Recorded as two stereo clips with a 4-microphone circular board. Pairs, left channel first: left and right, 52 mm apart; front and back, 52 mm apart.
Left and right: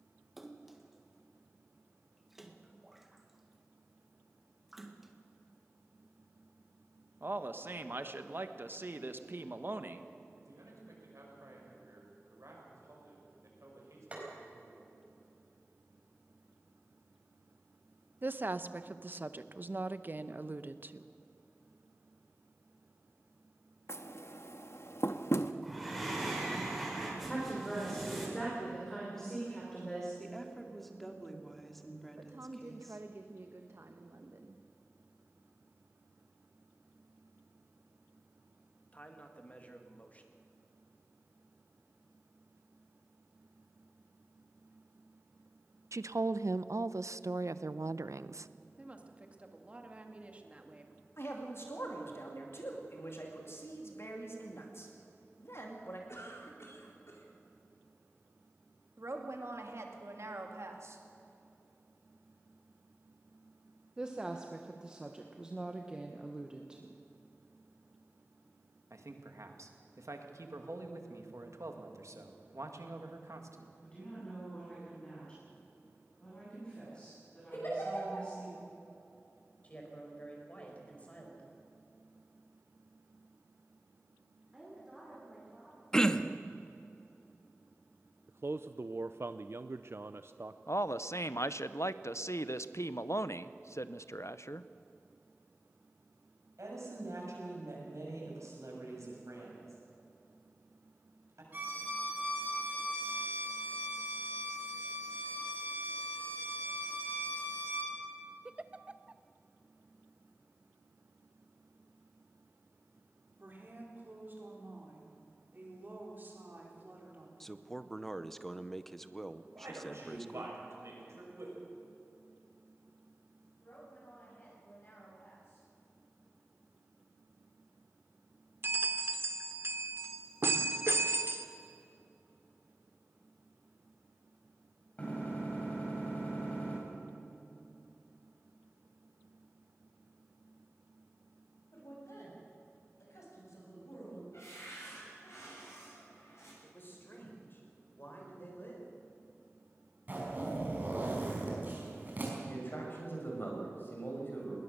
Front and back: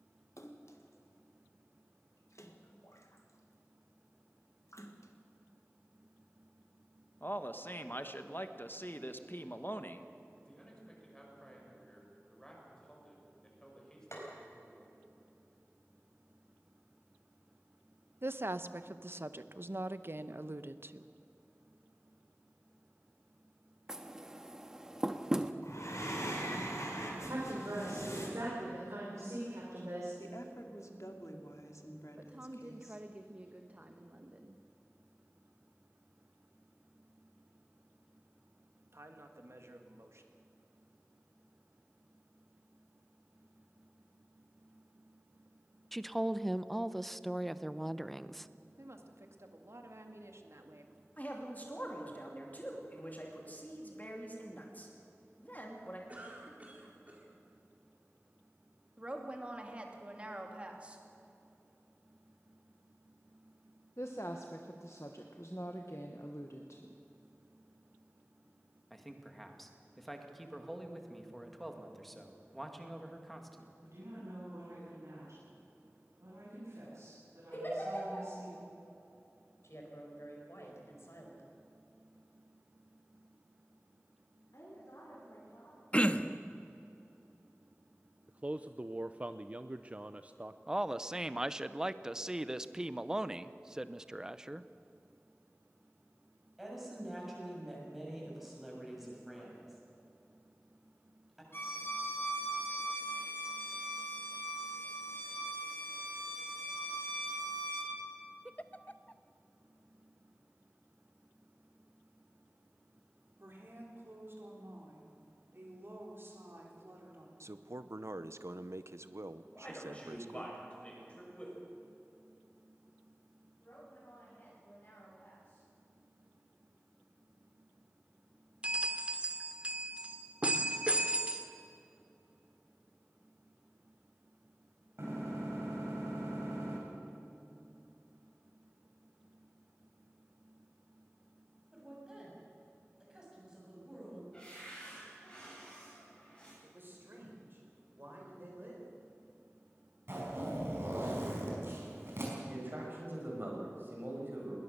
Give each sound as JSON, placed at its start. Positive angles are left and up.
{"t": 0.4, "sound": "a splash", "azimuth_deg": -5, "distance_m": 1.6}
{"t": 7.2, "sound": "a man speaking", "azimuth_deg": -45, "distance_m": 1.2}
{"t": 10.4, "sound": "a man speaking", "azimuth_deg": -75, "distance_m": 6.0}
{"t": 14.1, "sound": "tapping", "azimuth_deg": -25, "distance_m": 5.0}
{"t": 18.2, "sound": "a woman speaking", "azimuth_deg": -140, "distance_m": 0.8}
{"t": 23.9, "sound": "knocking", "azimuth_deg": 100, "distance_m": 1.0}
{"t": 25.6, "sound": "breathing", "azimuth_deg": 0, "distance_m": 4.5}
{"t": 27.3, "sound": "a woman speaking", "azimuth_deg": 170, "distance_m": 4.5}
{"t": 30.2, "sound": "a woman speaking", "azimuth_deg": 5, "distance_m": 2.5}
{"t": 32.2, "sound": "a woman speaking", "azimuth_deg": -120, "distance_m": 1.0}
{"t": 38.9, "sound": "a man speaking", "azimuth_deg": 150, "distance_m": 2.0}
{"t": 45.9, "sound": "a woman speaking", "azimuth_deg": -85, "distance_m": 0.6}
{"t": 48.8, "sound": "a woman speaking", "azimuth_deg": -155, "distance_m": 2.0}
{"t": 51.2, "sound": "a man speaking", "azimuth_deg": 55, "distance_m": 2.5}
{"t": 56.1, "sound": "a cough", "azimuth_deg": 120, "distance_m": 4.5}
{"t": 59.0, "sound": "a woman speaking", "azimuth_deg": -115, "distance_m": 2.5}
{"t": 64.0, "sound": "a woman speaking", "azimuth_deg": -20, "distance_m": 1.2}
{"t": 68.9, "sound": "a man speaking", "azimuth_deg": -90, "distance_m": 2.0}
{"t": 73.8, "sound": "a woman speaking", "azimuth_deg": 160, "distance_m": 8.5}
{"t": 77.5, "sound": "a giggle", "azimuth_deg": 45, "distance_m": 10.0}
{"t": 79.6, "sound": "a woman speaking", "azimuth_deg": 25, "distance_m": 5.0}
{"t": 84.5, "sound": "a woman speaking", "azimuth_deg": -10, "distance_m": 4.5}
{"t": 85.9, "sound": "throat clearing", "azimuth_deg": 25, "distance_m": 0.7}
{"t": 88.3, "sound": "a man speaking", "azimuth_deg": -120, "distance_m": 0.5}
{"t": 90.7, "sound": "a man speaking", "azimuth_deg": 105, "distance_m": 0.7}
{"t": 96.6, "sound": "a woman speaking", "azimuth_deg": -95, "distance_m": 7.0}
{"t": 101.5, "sound": "a violin", "azimuth_deg": -45, "distance_m": 6.5}
{"t": 108.5, "sound": "a giggle", "azimuth_deg": -40, "distance_m": 0.6}
{"t": 113.4, "sound": "a woman speaking", "azimuth_deg": -140, "distance_m": 4.5}
{"t": 117.4, "sound": "a man speaking", "azimuth_deg": 175, "distance_m": 0.8}
{"t": 119.5, "sound": "a man speaking", "azimuth_deg": -65, "distance_m": 7.0}
{"t": 123.6, "sound": "a woman speaking", "azimuth_deg": 45, "distance_m": 7.5}
{"t": 128.6, "sound": "a bell", "azimuth_deg": -120, "distance_m": 1.4}
{"t": 135.0, "sound": "a gunshot", "azimuth_deg": 150, "distance_m": 9.0}
{"t": 141.7, "sound": "a woman speaking", "azimuth_deg": 105, "distance_m": 8.0}
{"t": 144.3, "sound": "a cupboard door", "azimuth_deg": 70, "distance_m": 10.0}
{"t": 146.6, "sound": "a man speaking", "azimuth_deg": 135, "distance_m": 4.5}
{"t": 150.1, "sound": "a zipper", "azimuth_deg": -140, "distance_m": 5.0}
{"t": 152.5, "sound": "a man speaking", "azimuth_deg": 135, "distance_m": 6.0}